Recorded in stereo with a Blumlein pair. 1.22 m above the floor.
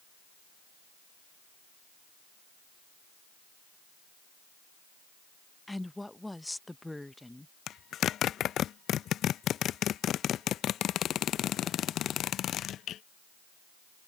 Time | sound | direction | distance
5.7 | a woman speaking | 5° left | ?
7.7 | a zipper | 30° left | ?